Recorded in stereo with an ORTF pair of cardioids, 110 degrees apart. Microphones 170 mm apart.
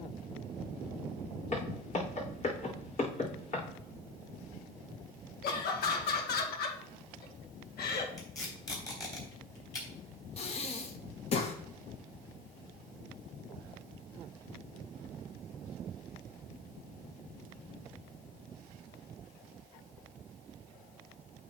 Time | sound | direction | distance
1.5 | footsteps | 45° left | 5 m
5.4 | laughter | 70° left | 1.7 m
8.2 | tape being pulled | 25° left | 3 m
10.4 | breathing | 40° left | 1.2 m